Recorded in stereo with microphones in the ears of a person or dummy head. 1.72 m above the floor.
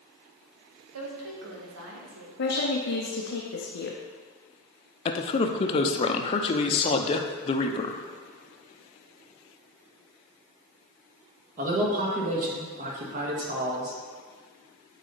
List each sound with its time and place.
0.9 s a woman speaking: 75° right (ahead or behind), 1.8 m
2.4 s a woman speaking: 60° left (ahead or behind), 0.7 m
5.0 s a man speaking: 35° left (ahead or behind), 0.7 m
11.6 s a man speaking: 45° right (ahead or behind), 1.7 m